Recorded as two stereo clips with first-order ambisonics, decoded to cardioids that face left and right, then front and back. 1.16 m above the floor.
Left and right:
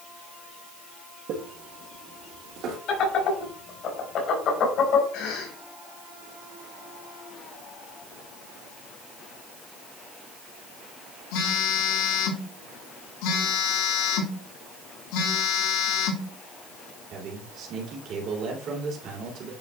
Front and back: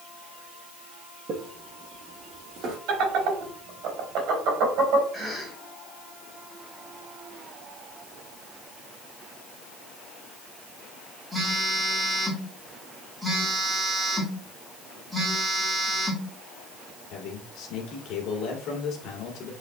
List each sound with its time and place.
1.3 s footsteps: 125° right, 2.5 m; by 2.8 s 130° right, 3 m
2.9 s laughter: 140° left, 4 m
5.1 s a cough: 90° left, 3.5 m
11.3 s a phone buzzing: 95° left, 5 m
17.1 s a man speaking: 45° right, 2.5 m